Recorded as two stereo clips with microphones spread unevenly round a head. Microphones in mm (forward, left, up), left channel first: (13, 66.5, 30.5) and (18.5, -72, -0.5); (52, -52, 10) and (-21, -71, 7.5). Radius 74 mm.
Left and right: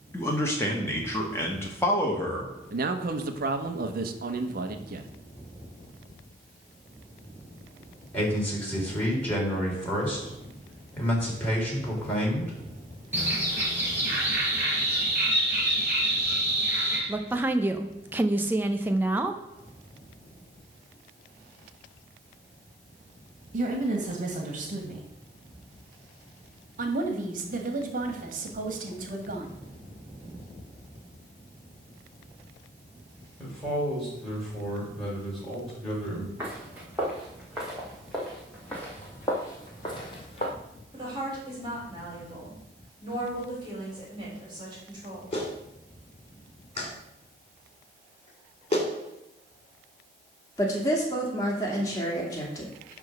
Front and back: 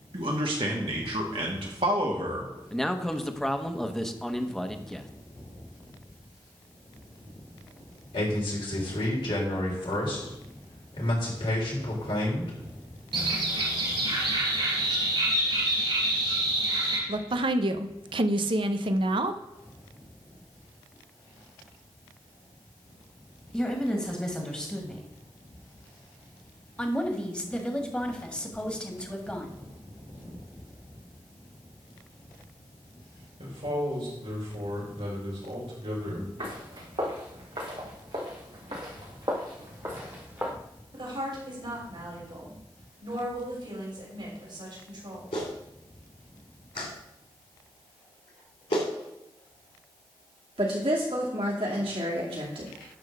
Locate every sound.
0.1 s a man speaking: 170° left, 1.9 m
2.7 s a man speaking: 70° right, 1.2 m
8.1 s a man speaking: 10° left, 4 m
13.1 s a bird: 170° right, 3.5 m
17.1 s a woman speaking: 165° right, 0.6 m
23.5 s a woman speaking: 65° right, 1.9 m
26.8 s a woman speaking: 65° right, 1.8 m
33.4 s a man speaking: straight behind, 3.5 m
36.4 s footsteps: 170° right, 3.5 m; by 40.5 s 115° left, 1.8 m
40.9 s a woman speaking: 150° right, 3.5 m
45.3 s a clap: 45° left, 2.5 m
50.6 s a woman speaking: 165° left, 2.5 m